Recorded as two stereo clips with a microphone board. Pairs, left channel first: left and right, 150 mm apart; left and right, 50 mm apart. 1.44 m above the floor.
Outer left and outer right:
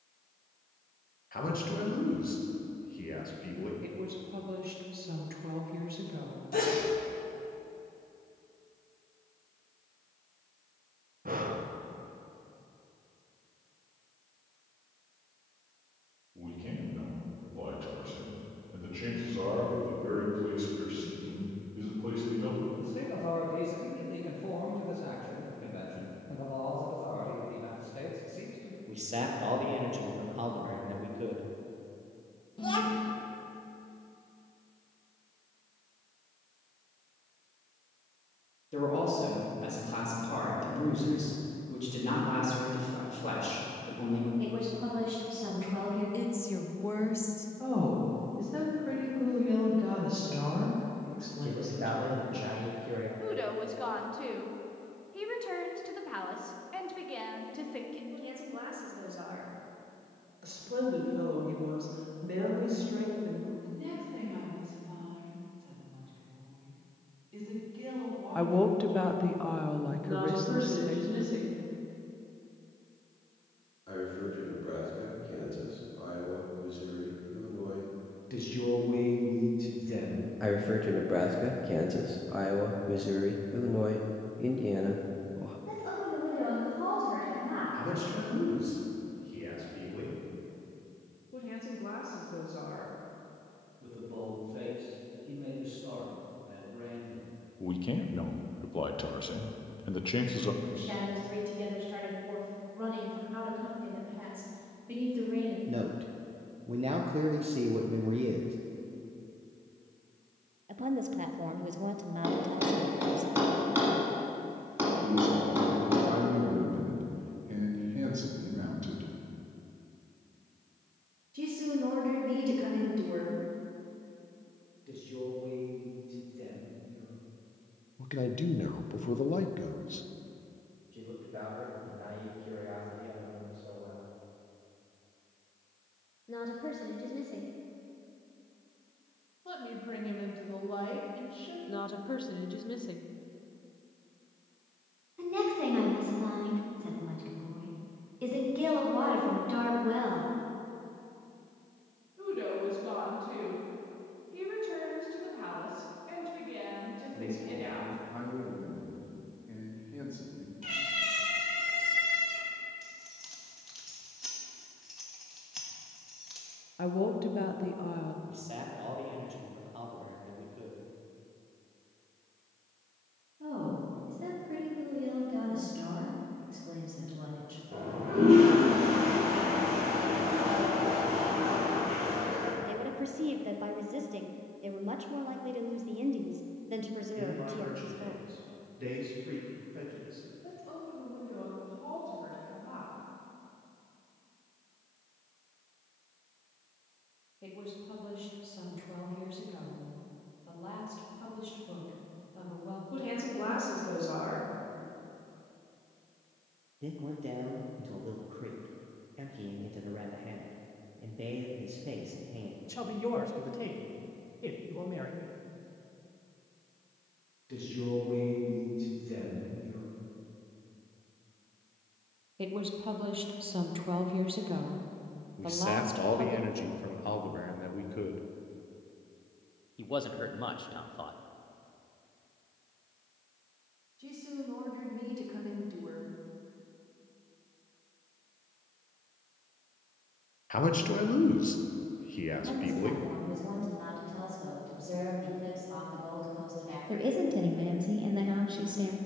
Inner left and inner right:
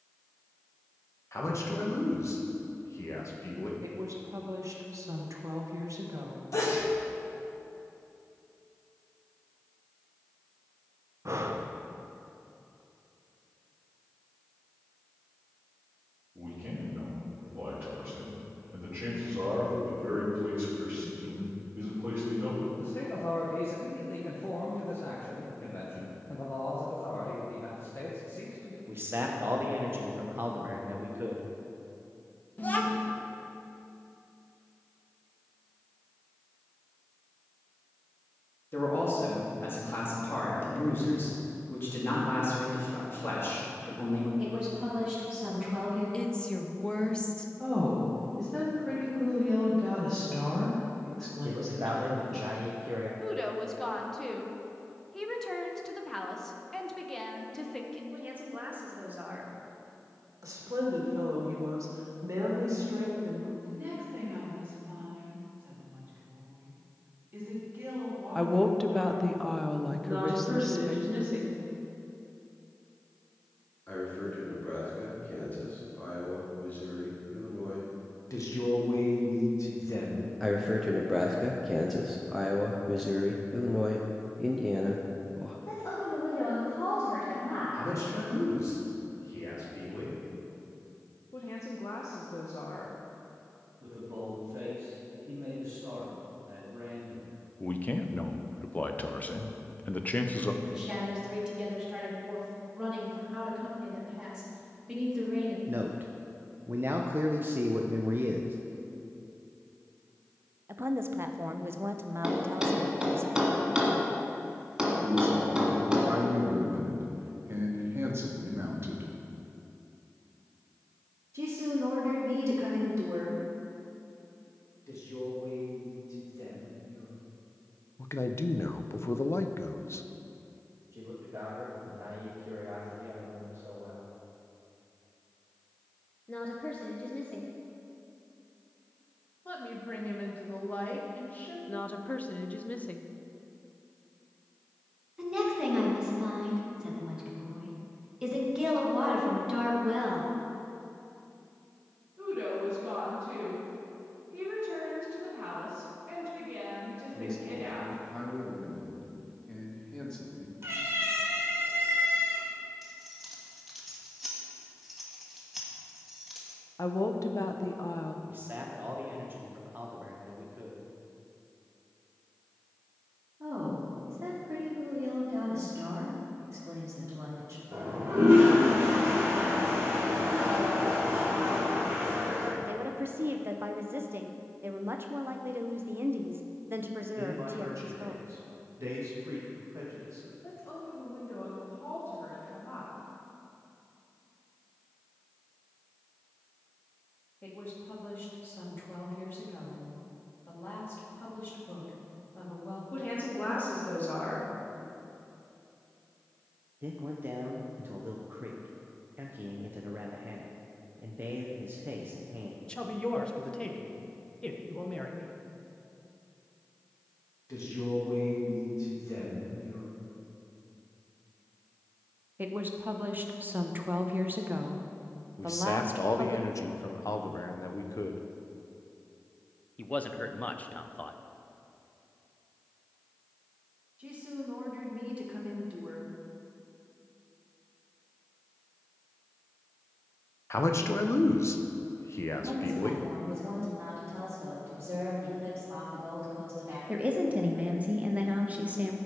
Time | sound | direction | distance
1.3 | a man speaking | 65° left (ahead or behind) | 1.4 m
3.8 | a woman speaking | 75° right (ahead or behind) | 1.3 m
6.5 | a sneeze | 65° left (ahead or behind) | 1.7 m
11.2 | breathing | 60° right (ahead or behind) | 0.5 m
16.4 | a man speaking | 35° right (ahead or behind) | 3 m
22.8 | a man speaking | 45° left (ahead or behind) | 1.1 m
28.9 | a man speaking | 45° right (ahead or behind) | 1.1 m
32.6 | a child speaking | 30° left (ahead or behind) | 1.0 m
38.7 | a man speaking | 45° left (ahead or behind) | 2 m
44.4 | a woman speaking | 25° right (ahead or behind) | 3.5 m
46.1 | a woman speaking | 15° left (ahead or behind) | 0.9 m
47.6 | a woman speaking | 5° left (ahead or behind) | 1.4 m
51.4 | a man speaking | 75° right (ahead or behind) | 0.9 m
53.2 | a woman speaking | 5° left (ahead or behind) | 0.9 m
58.1 | a woman speaking | 35° right (ahead or behind) | 1.4 m
60.4 | a woman speaking | 85° right | 1.9 m
63.6 | a woman speaking | 35° right (ahead or behind) | 3.5 m
68.3 | a woman speaking | 5° left (ahead or behind) | 0.7 m
70.0 | a woman speaking | 25° right (ahead or behind) | 1.7 m
73.9 | a man speaking | 35° left (ahead or behind) | 2.5 m
78.3 | a man speaking | 75° left (ahead or behind) | 1.5 m
80.4 | a man speaking | centre (ahead or behind) | 0.6 m
85.7 | a woman speaking | 70° left (ahead or behind) | 1.7 m
87.7 | a man speaking | 80° left | 3.5 m
91.3 | a woman speaking | 70° left (ahead or behind) | 0.9 m
93.8 | a man speaking | 80° right | 2.5 m
97.6 | a man speaking | 30° left (ahead or behind) | 0.7 m
100.6 | a woman speaking | 15° right (ahead or behind) | 2.5 m
105.7 | a man speaking | 40° right (ahead or behind) | 0.5 m
110.7 | a woman speaking | 50° right (ahead or behind) | 0.6 m
112.2 | a thud | 15° right (ahead or behind) | 1.7 m
115.0 | a man speaking | 50° right (ahead or behind) | 1.2 m
121.3 | a woman speaking | 75° right (ahead or behind) | 1.5 m
124.9 | a man speaking | 80° left | 2 m
128.0 | a man speaking | 50° left (ahead or behind) | 0.5 m
130.9 | a man speaking | 60° right (ahead or behind) | 2.5 m
136.3 | a woman speaking | 25° left (ahead or behind) | 0.7 m
139.4 | a woman speaking | 35° left (ahead or behind) | 1.4 m
141.7 | a woman speaking | 30° left (ahead or behind) | 0.6 m
145.2 | a woman speaking | 10° right (ahead or behind) | 2 m
152.2 | a woman speaking | 30° right (ahead or behind) | 3.5 m
157.1 | a man speaking | 15° left (ahead or behind) | 1.6 m
160.6 | a cat meowing | 55° right (ahead or behind) | 2 m
162.8 | keys jangling | centre (ahead or behind) | 1.4 m
166.8 | a woman speaking | 75° left (ahead or behind) | 0.7 m
168.2 | a man speaking | 40° right (ahead or behind) | 1.3 m
173.4 | a woman speaking | 70° right (ahead or behind) | 1.4 m
177.7 | a toilet flushing | 45° right (ahead or behind) | 3 m
182.6 | a woman speaking | 45° right (ahead or behind) | 0.7 m
187.2 | a man speaking | 70° right (ahead or behind) | 1.8 m
190.4 | a woman speaking | 50° left (ahead or behind) | 1.7 m
197.4 | a woman speaking | 40° left (ahead or behind) | 2 m
202.9 | a woman speaking | 35° left (ahead or behind) | 1.9 m
206.8 | a man speaking | 45° right (ahead or behind) | 0.7 m
212.7 | a woman speaking | 20° left (ahead or behind) | 0.9 m
217.5 | a man speaking | 80° left | 2.5 m
222.4 | a woman speaking | 35° right (ahead or behind) | 0.7 m
225.4 | a man speaking | 85° left | 0.6 m
229.8 | a man speaking | 30° left (ahead or behind) | 0.5 m
234.0 | a woman speaking | 25° right (ahead or behind) | 1.7 m
240.5 | a man speaking | 55° left (ahead or behind) | 0.6 m
242.3 | a woman speaking | 45° right (ahead or behind) | 3.5 m
246.9 | a woman speaking | 30° right (ahead or behind) | 1.0 m